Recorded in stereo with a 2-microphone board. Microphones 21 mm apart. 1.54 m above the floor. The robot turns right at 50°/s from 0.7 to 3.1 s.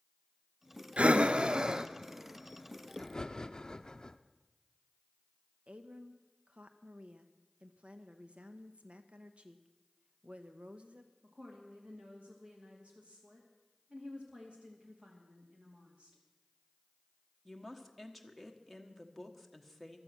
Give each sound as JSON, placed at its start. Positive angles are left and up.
{"t": 1.0, "sound": "breathing", "side_deg": -80, "distance_m": 0.5}
{"t": 5.7, "sound": "a woman speaking", "side_deg": -65, "distance_m": 0.9}
{"t": 11.2, "sound": "a woman speaking", "side_deg": -65, "distance_m": 2.5}
{"t": 17.4, "sound": "a woman speaking", "side_deg": 0, "distance_m": 1.4}